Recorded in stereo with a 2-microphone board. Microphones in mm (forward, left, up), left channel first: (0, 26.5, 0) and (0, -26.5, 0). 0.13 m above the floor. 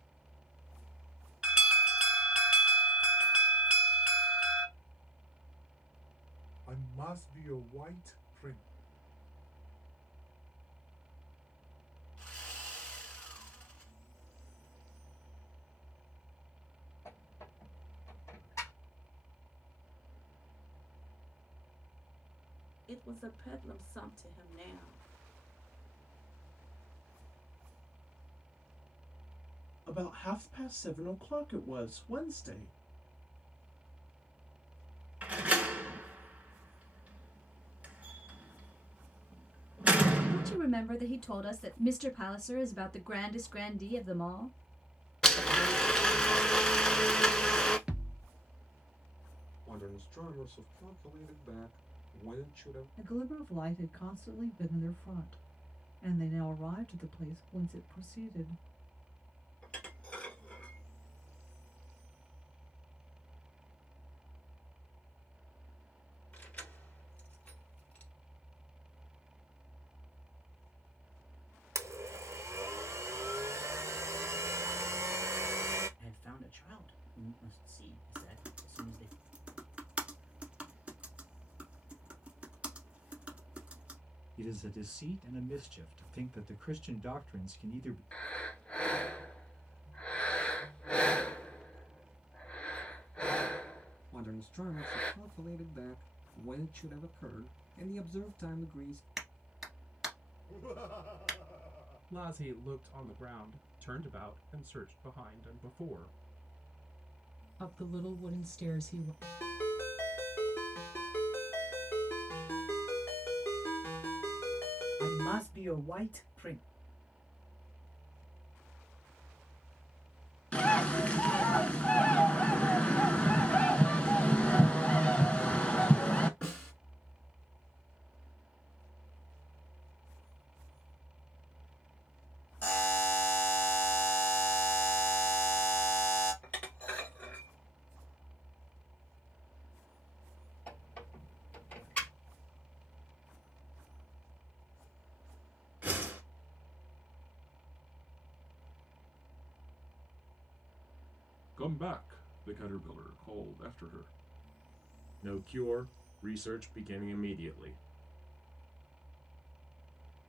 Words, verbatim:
I must be a white prince. It was a bedlam sum to him now. About half past seven o'clock it was, Wednesday. Don't you remember that he told us that Mister Palliser is about the grandest grandee of them all? Under his drivers of calculated back, when it should have... A glimmer of light had constantly been in their front, and they now arrived at the place whence it proceeded. I have found a child. You must see, he said, as soon as they... It is a deceit and a mischief to think that the Christian doctrines can either be... Modern astronomers have calculated back when it should have occurred, and the observed time agrees. Lassie looked on the ground, turned about, and searched behind and before. Up the little wooden stairs he went. Must be a white prince. Come back, the caterpillar called after her. No cure. Research beginning immediately.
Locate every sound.
1.4 s an alarm: 15° right (ahead or behind), 1.0 m
6.7 s a man speaking: 45° left (ahead or behind), 1.5 m
12.2 s sawing: 25° left (ahead or behind), 1.3 m
17.1 s a squeak: 55° left (ahead or behind), 0.9 m
22.9 s a woman speaking: 15° left (ahead or behind), 1.6 m
29.9 s a woman speaking: 20° left (ahead or behind), 1.8 m
35.2 s a door slam: 25° right (ahead or behind), 0.9 m
40.3 s a woman speaking: 10° left (ahead or behind), 1.2 m
45.2 s a blender: 15° left (ahead or behind), 0.6 m
47.9 s a thud: 20° right (ahead or behind), 0.7 m
49.7 s a man speaking: 15° left (ahead or behind), 1.5 m
53.0 s a woman speaking: 25° left (ahead or behind), 1.8 m
59.6 s dishes clattering: 20° left (ahead or behind), 1.6 m
66.3 s keys jangling: 30° left (ahead or behind), 1.4 m
71.8 s a blender: 65° right (ahead or behind), 0.6 m
76.0 s a man speaking: 30° left (ahead or behind), 1.8 m
78.2 s typing on a keyboard: 20° right (ahead or behind), 0.8 m
84.4 s a man speaking: 10° right (ahead or behind), 1.1 m
88.1 s breathing: 20° left (ahead or behind), 0.5 m
94.1 s a man speaking: 20° left (ahead or behind), 2 m
99.2 s a clap: 5° right (ahead or behind), 1.3 m
100.5 s laughter: 30° left (ahead or behind), 1.4 m
102.1 s a woman speaking: 30° right (ahead or behind), 1.5 m
107.6 s a woman speaking: 15° left (ahead or behind), 1.9 m
109.2 s a ringtone: 40° left (ahead or behind), 1.4 m
115.0 s a man speaking: 30° left (ahead or behind), 1.7 m
120.5 s a bird: 25° left (ahead or behind), 0.6 m
126.4 s a snare drum: 15° left (ahead or behind), 1.8 m
132.6 s a buzzer: 35° left (ahead or behind), 1.5 m
136.4 s dishes clattering: 25° left (ahead or behind), 1.2 m
140.7 s a squeak: 30° left (ahead or behind), 1.2 m
145.8 s a whoosh: 30° right (ahead or behind), 1.1 m
151.6 s a man speaking: 5° left (ahead or behind), 1.0 m
155.2 s a man speaking: 10° right (ahead or behind), 1.1 m